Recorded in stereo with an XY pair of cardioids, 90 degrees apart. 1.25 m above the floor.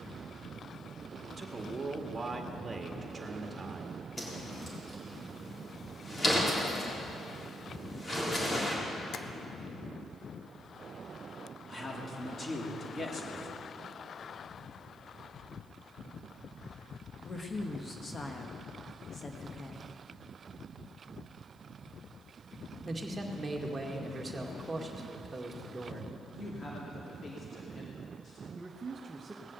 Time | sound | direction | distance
1.3 | a man speaking | 35° right | 1.9 m
4.2 | a whoosh | 25° left | 4 m
9.1 | tapping | 70° left | 0.8 m
11.7 | a man speaking | 30° left | 3 m
17.2 | a woman speaking | 30° left | 1.3 m
22.9 | a man speaking | 30° right | 2 m
26.3 | a woman speaking | 35° left | 2.5 m
28.6 | a man speaking | 35° right | 1.2 m